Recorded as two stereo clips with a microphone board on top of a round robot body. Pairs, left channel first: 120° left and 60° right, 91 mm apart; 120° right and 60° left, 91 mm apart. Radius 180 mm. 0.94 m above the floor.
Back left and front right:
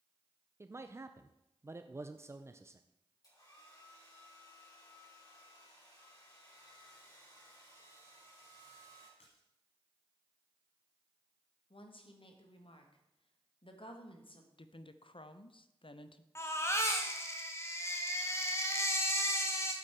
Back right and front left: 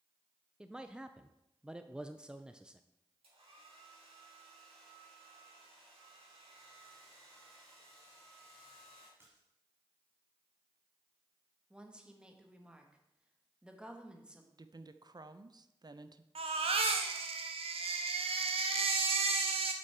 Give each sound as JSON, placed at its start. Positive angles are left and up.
{"t": 0.6, "sound": "a man speaking", "azimuth_deg": -20, "distance_m": 0.7}
{"t": 3.2, "sound": "a hair dryer", "azimuth_deg": 70, "distance_m": 6.0}
{"t": 9.2, "sound": "a splash", "azimuth_deg": 125, "distance_m": 1.2}
{"t": 11.7, "sound": "a woman speaking", "azimuth_deg": 140, "distance_m": 1.6}
{"t": 14.6, "sound": "a woman speaking", "azimuth_deg": 100, "distance_m": 0.7}
{"t": 16.4, "sound": "a baby crying", "azimuth_deg": 55, "distance_m": 0.8}